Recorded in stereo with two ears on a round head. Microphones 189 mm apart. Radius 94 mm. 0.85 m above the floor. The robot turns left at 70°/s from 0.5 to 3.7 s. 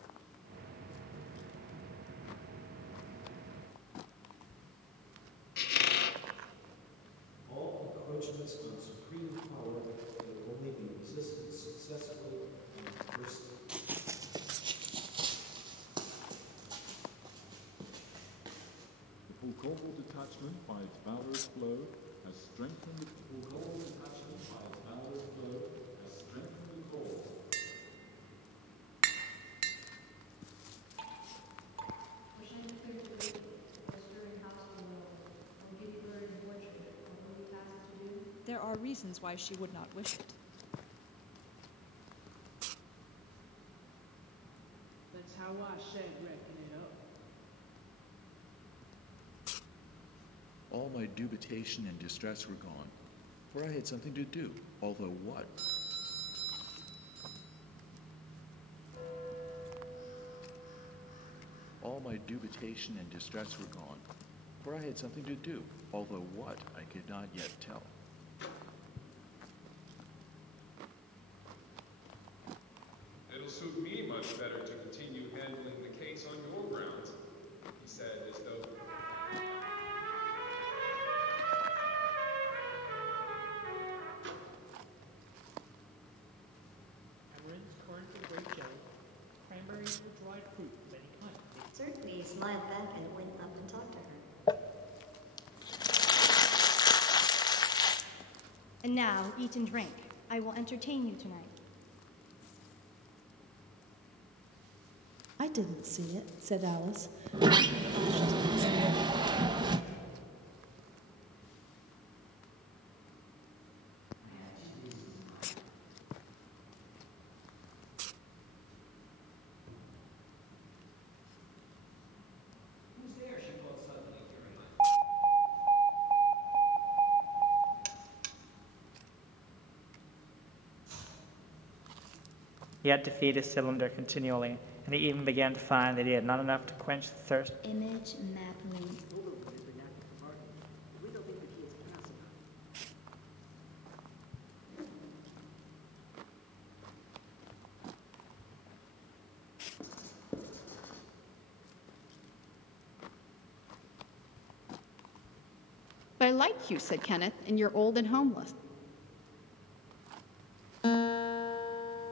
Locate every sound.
5.6 s a squeak: 45° left (ahead or behind), 0.6 m
7.5 s a man speaking: 40° left (ahead or behind), 7.5 m
13.7 s running footsteps: 5° right (ahead or behind), 1.0 m; by 18.9 s 20° right (ahead or behind), 5 m
19.3 s a man speaking: 60° left (ahead or behind), 1.0 m
23.2 s a man speaking: 70° left (ahead or behind), 10 m
27.5 s tapping: 85° right, 1.4 m
31.0 s dripping: 25° right (ahead or behind), 4.5 m
32.4 s a woman speaking: 75° left (ahead or behind), 5 m
38.5 s a woman speaking: 30° left (ahead or behind), 0.6 m
45.1 s a woman speaking: 55° right (ahead or behind), 1.3 m
50.7 s a man speaking: 45° left (ahead or behind), 0.7 m
55.6 s a doorbell: 70° right (ahead or behind), 6.5 m
58.9 s a bell: 35° left (ahead or behind), 4 m
61.8 s a man speaking: 5° left (ahead or behind), 0.8 m
68.4 s a microwave: 55° left (ahead or behind), 1.2 m
73.3 s a man speaking: 50° left (ahead or behind), 4.5 m
78.8 s a trumpet: 55° right (ahead or behind), 4.5 m
84.2 s a microwave: 55° right (ahead or behind), 1.6 m
87.3 s a man speaking: 40° right (ahead or behind), 1.3 m
91.7 s a woman speaking: 60° right (ahead or behind), 3.5 m
94.5 s crumpling: 20° left (ahead or behind), 0.6 m
98.8 s a woman speaking: 35° left (ahead or behind), 0.9 m
105.4 s a woman speaking: 35° right (ahead or behind), 1.1 m
107.3 s a sliding door: 20° right (ahead or behind), 0.8 m
114.2 s a man speaking: 65° left (ahead or behind), 9.5 m
119.7 s a cupboard door: 45° right (ahead or behind), 3 m
123.0 s a man speaking: 40° left (ahead or behind), 8 m
124.8 s an alarm: 20° right (ahead or behind), 0.7 m
127.8 s a buzzer: 40° right (ahead or behind), 0.7 m
130.9 s chopping: 60° right (ahead or behind), 5.5 m
132.8 s a man speaking: 10° right (ahead or behind), 0.6 m
137.6 s a woman speaking: 50° left (ahead or behind), 1.1 m
139.1 s a man speaking: 60° left (ahead or behind), 2.5 m
144.7 s a whoosh: 5° left (ahead or behind), 6 m
149.8 s writing: 10° left (ahead or behind), 1.5 m
156.2 s a woman speaking: 30° left (ahead or behind), 0.5 m
160.8 s a guitar: 25° left (ahead or behind), 0.5 m